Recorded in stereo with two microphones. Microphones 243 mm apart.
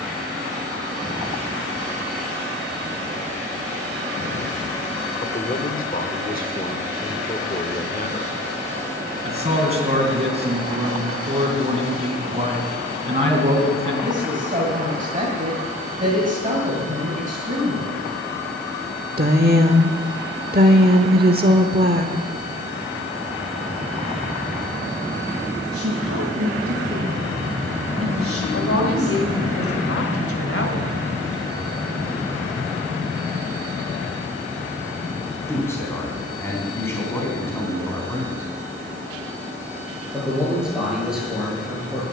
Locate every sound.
5.2 s a man speaking: 35° left (ahead or behind), 1.5 m
9.2 s a man speaking: 25° right (ahead or behind), 3.5 m
14.0 s a woman speaking: 35° right (ahead or behind), 2.5 m
19.2 s a woman speaking: 40° right (ahead or behind), 0.9 m
25.7 s a woman speaking: 60° right (ahead or behind), 2 m
28.5 s a woman speaking: 60° left (ahead or behind), 2 m
35.5 s a man speaking: 10° left (ahead or behind), 3.5 m
40.1 s a man speaking: 5° right (ahead or behind), 6.5 m